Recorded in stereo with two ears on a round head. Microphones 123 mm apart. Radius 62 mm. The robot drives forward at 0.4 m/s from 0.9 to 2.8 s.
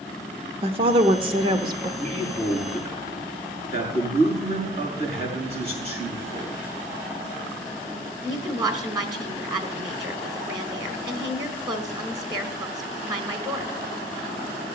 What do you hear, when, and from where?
0.6 s a woman speaking: 40° right (ahead or behind), 1.0 m; by 1.9 s 35° right (ahead or behind), 1.2 m
2.0 s a man speaking: 50° right (ahead or behind), 6 m; by 6.5 s 45° right (ahead or behind), 6 m
8.2 s a woman speaking: 30° right (ahead or behind), 1.7 m